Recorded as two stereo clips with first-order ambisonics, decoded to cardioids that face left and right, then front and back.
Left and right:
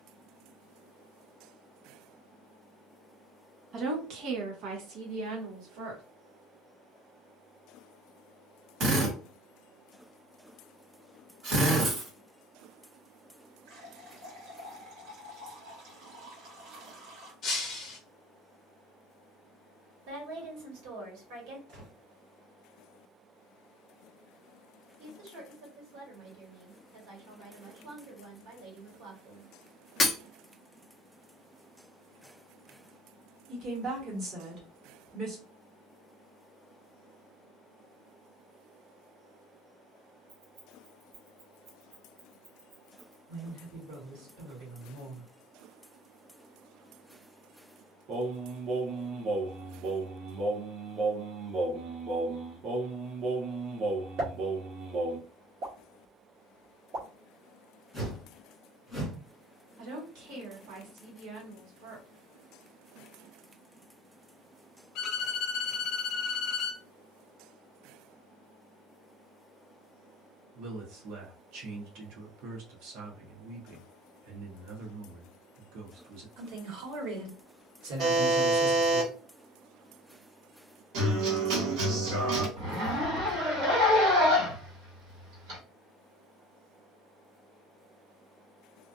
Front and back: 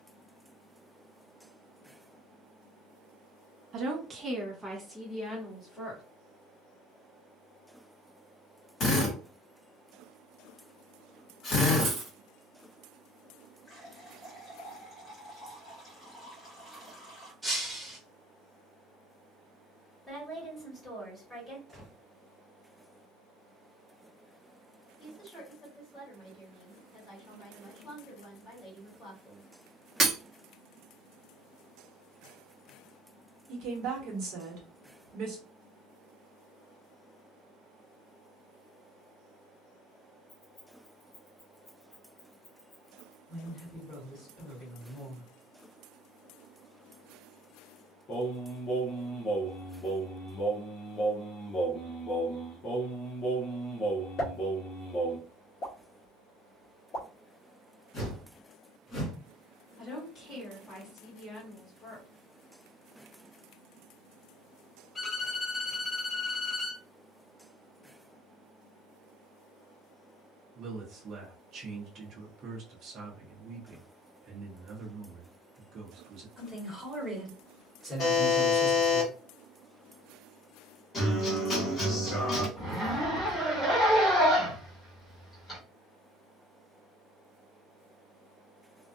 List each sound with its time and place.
3.7 s a woman speaking: 135° right, 0.6 m; by 6.0 s 75° right, 1.6 m
8.8 s a drill: 55° right, 1.6 m
11.8 s a dropped coin: 145° right, 1.0 m
13.7 s a running tap: 70° right, 1.3 m
17.4 s breaking glass: 100° left, 0.8 m
20.1 s a woman speaking: 85° right, 1.4 m
21.7 s a gunshot: 100° right, 1.3 m
25.0 s a woman speaking: 80° right, 1.5 m
30.0 s breaking glass: 150° left, 0.6 m
33.5 s a woman speaking: 145° right, 1.1 m
40.3 s keys jangling: 60° right, 1.1 m
43.3 s a man speaking: 80° right, 1.4 m
48.1 s singing: 50° right, 0.7 m
54.2 s a pop: 50° right, 0.9 m
57.9 s a whoosh: 5° left, 1.5 m
59.8 s a woman speaking: 75° right, 1.5 m
65.0 s a violin: 80° left, 0.6 m
70.5 s a man speaking: 120° right, 0.9 m
76.4 s a man speaking: 90° right, 1.3 m
78.0 s a buzzer: 45° right, 1.5 m
80.9 s a guitar: 75° right, 1.3 m
82.6 s a zipper: 75° right, 1.4 m